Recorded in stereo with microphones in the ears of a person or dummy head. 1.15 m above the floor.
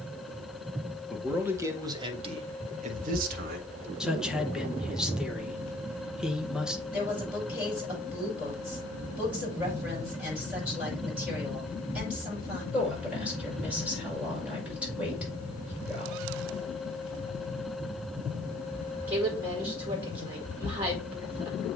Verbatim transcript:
The world again was empty, and this time Such had been his theory. He must There was a bookcase of blue books, books of reference and such like material, and some fun. go up and ask your missus how long I be to wait, he growled. Caleb managed to articulate, "My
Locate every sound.
1.1 s a man speaking: 5° right (ahead or behind), 1.7 m; by 3.9 s 65° right (ahead or behind), 1.8 m
4.0 s a man speaking: centre (ahead or behind), 1.4 m
6.9 s a woman speaking: 10° right (ahead or behind), 6 m
12.7 s a woman speaking: 10° right (ahead or behind), 5 m
19.1 s a woman speaking: 10° right (ahead or behind), 4.5 m